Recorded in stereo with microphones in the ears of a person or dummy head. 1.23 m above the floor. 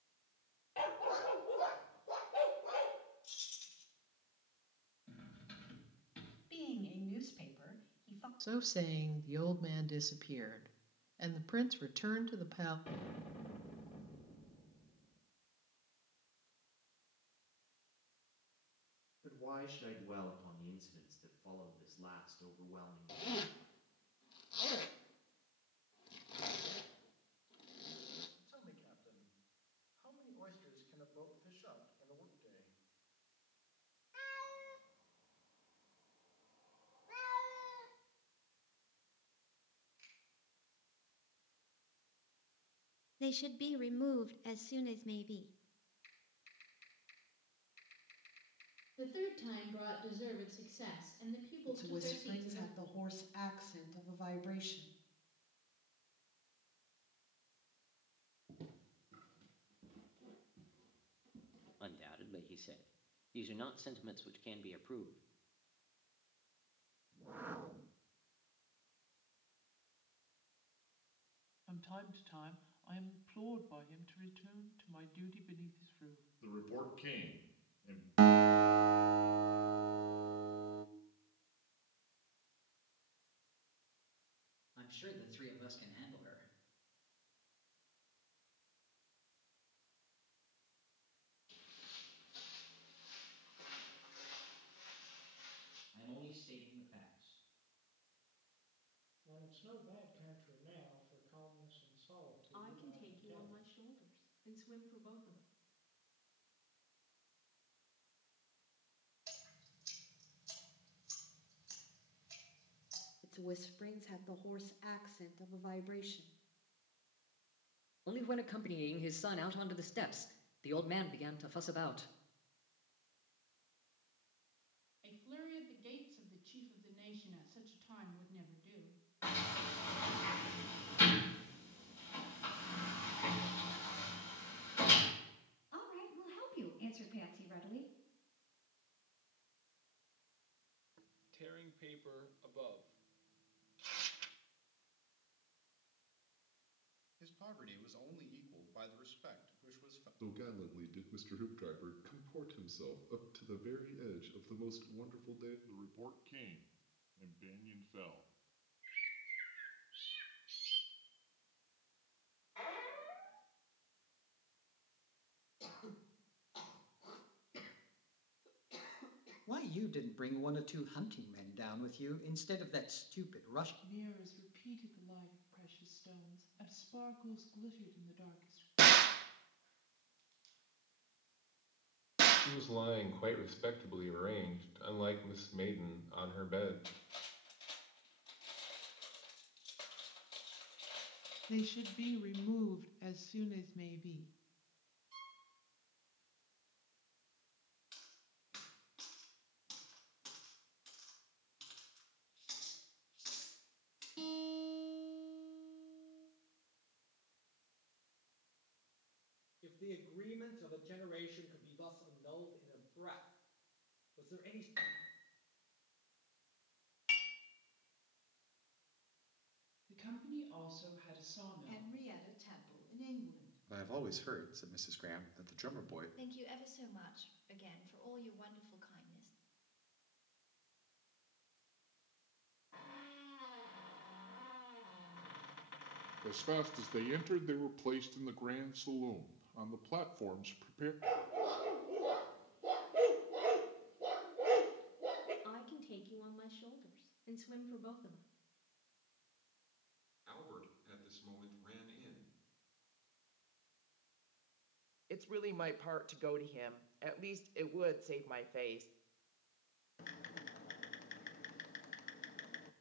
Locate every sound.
0.8 s a dog barking: 50° left (ahead or behind), 1.3 m; by 3.0 s 60° left (ahead or behind), 3 m
3.2 s keys jangling: 45° left (ahead or behind), 4 m
5.1 s cutlery clinking: 15° left (ahead or behind), 5 m
6.5 s a woman speaking: 25° left (ahead or behind), 3 m
8.4 s a woman speaking: 15° right (ahead or behind), 0.8 m
12.9 s an explosion: 35° left (ahead or behind), 3 m
19.2 s a man speaking: 75° left (ahead or behind), 4 m
23.1 s a zipper: 35° left (ahead or behind), 1.0 m
28.4 s a man speaking: 80° left, 5 m
34.1 s a cat meowing: 55° left (ahead or behind), 2.5 m
40.0 s a finger snap: 10° right (ahead or behind), 6.5 m
43.2 s a woman speaking: 60° left (ahead or behind), 0.5 m
46.0 s typing on a keyboard: 65° left (ahead or behind), 6 m
49.0 s a woman speaking: 25° left (ahead or behind), 4 m
51.7 s a woman speaking: 60° left (ahead or behind), 2.5 m
58.5 s footsteps: 40° right (ahead or behind), 2.5 m; by 61.7 s 25° right (ahead or behind), 4.5 m
61.8 s a man speaking: 5° left (ahead or behind), 0.6 m
67.1 s a whoosh: 5° right (ahead or behind), 0.6 m
71.7 s a woman speaking: 5° left (ahead or behind), 1.5 m
76.4 s a man speaking: 75° left (ahead or behind), 3 m
78.2 s a guitar: 75° right (ahead or behind), 0.7 m
84.8 s a man speaking: 30° left (ahead or behind), 5.5 m
91.5 s footsteps: 45° left (ahead or behind), 2.5 m; by 95.8 s 75° left (ahead or behind), 5 m
95.9 s a man speaking: 25° right (ahead or behind), 4.5 m
99.2 s a man speaking: 35° right (ahead or behind), 5 m
102.5 s a woman speaking: 85° left, 4.5 m
109.3 s dripping: 15° right (ahead or behind), 5 m
113.2 s a woman speaking: 45° left (ahead or behind), 1.0 m
118.1 s a man speaking: 50° left (ahead or behind), 0.9 m
125.0 s a woman speaking: 30° right (ahead or behind), 2.5 m
129.2 s a sliding door: 20° left (ahead or behind), 4 m
135.7 s a woman speaking: 55° left (ahead or behind), 5.5 m
141.0 s tearing paper: 70° right (ahead or behind), 0.7 m
147.2 s a man speaking: 50° right (ahead or behind), 1.2 m
150.2 s a man speaking: 50° right (ahead or behind), 1.6 m
155.7 s a man speaking: 30° right (ahead or behind), 0.8 m
158.8 s a bird: 35° right (ahead or behind), 3 m
162.6 s a squeak: 30° left (ahead or behind), 2 m
165.6 s throat clearing: 40° left (ahead or behind), 2 m
169.5 s a man speaking: 75° left (ahead or behind), 0.9 m
173.8 s a woman speaking: 65° left (ahead or behind), 5 m
178.8 s a gunshot: 50° right (ahead or behind), 0.6 m
182.4 s a man speaking: 25° left (ahead or behind), 1.8 m
186.8 s cutlery clinking: 35° left (ahead or behind), 1.6 m
191.5 s a woman speaking: 80° left, 0.7 m
195.1 s a violin: 20° right (ahead or behind), 6.5 m
197.9 s a dropped coin: 5° left (ahead or behind), 6.5 m
204.2 s a guitar: centre (ahead or behind), 2.5 m
209.6 s a man speaking: 65° left (ahead or behind), 1.6 m
214.8 s a piano: 5° right (ahead or behind), 2.5 m
217.1 s dishes clattering: 75° left (ahead or behind), 3 m
219.9 s a woman speaking: 30° right (ahead or behind), 6.5 m
221.7 s a woman speaking: 85° left, 1.9 m
223.7 s a man speaking: 15° right (ahead or behind), 1.3 m
226.2 s a woman speaking: 55° left (ahead or behind), 2 m
232.7 s a squeak: 55° left (ahead or behind), 2.5 m
236.2 s a man speaking: 35° right (ahead or behind), 0.6 m
241.0 s a dog barking: 5° right (ahead or behind), 2.5 m
245.4 s a woman speaking: 60° left (ahead or behind), 1.2 m
250.3 s a man speaking: centre (ahead or behind), 5 m
255.1 s a woman speaking: 55° right (ahead or behind), 0.5 m
260.0 s typing on a keyboard: 40° left (ahead or behind), 0.5 m